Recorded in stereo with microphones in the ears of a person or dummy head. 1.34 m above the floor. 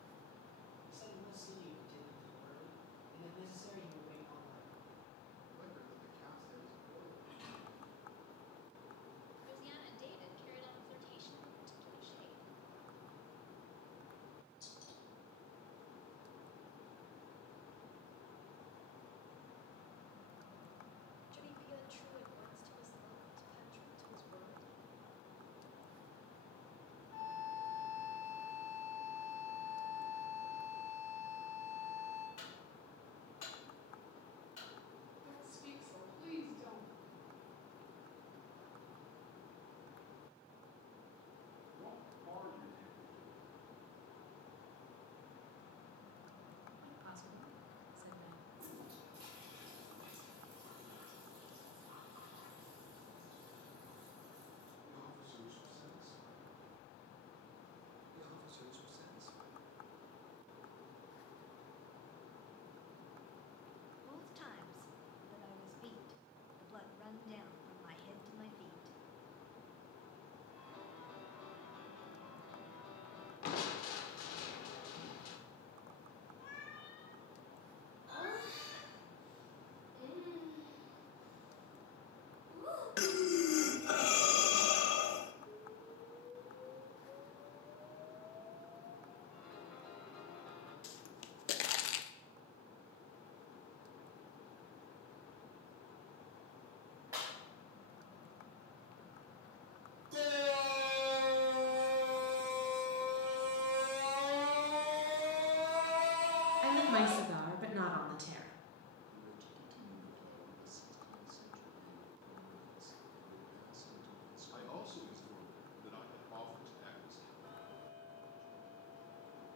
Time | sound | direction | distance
0.8 | a man speaking | 35° left (ahead or behind) | 3.5 m
5.5 | a man speaking | 20° right (ahead or behind) | 1.4 m
7.2 | a thud | centre (ahead or behind) | 3 m
9.5 | a woman speaking | 55° left (ahead or behind) | 1.3 m
14.6 | a gunshot | 50° left (ahead or behind) | 1.8 m
21.3 | a woman speaking | 60° left (ahead or behind) | 1.4 m
27.1 | a flute | 70° left (ahead or behind) | 2.5 m
32.4 | a clunk | 45° left (ahead or behind) | 4 m
35.2 | a woman speaking | centre (ahead or behind) | 4 m
41.7 | a man speaking | 10° right (ahead or behind) | 2 m
46.8 | a woman speaking | 85° right | 0.8 m
48.5 | a toilet flushing | 35° right (ahead or behind) | 2 m
54.8 | a man speaking | 30° right (ahead or behind) | 3 m
58.1 | a man speaking | 65° right (ahead or behind) | 1.2 m
64.0 | a woman speaking | centre (ahead or behind) | 0.5 m
70.5 | a piano | 10° right (ahead or behind) | 3 m
73.4 | crushing | 60° left (ahead or behind) | 1.1 m
76.4 | a cat meowing | 70° left (ahead or behind) | 2.5 m
78.1 | laughter | 30° right (ahead or behind) | 2.5 m
83.0 | breathing | 75° left (ahead or behind) | 0.6 m
85.4 | an explosion | 10° left (ahead or behind) | 3 m
89.3 | a piano | 10° left (ahead or behind) | 1.4 m
90.8 | a pop | 75° left (ahead or behind) | 0.6 m
97.1 | breaking glass | 20° right (ahead or behind) | 1.6 m
100.1 | a shout | 65° right (ahead or behind) | 1.6 m
106.6 | a woman speaking | 55° right (ahead or behind) | 0.5 m
109.1 | a man speaking | 85° right | 1.0 m
114.5 | a man speaking | 10° left (ahead or behind) | 0.9 m
117.4 | ticking | 5° right (ahead or behind) | 2.0 m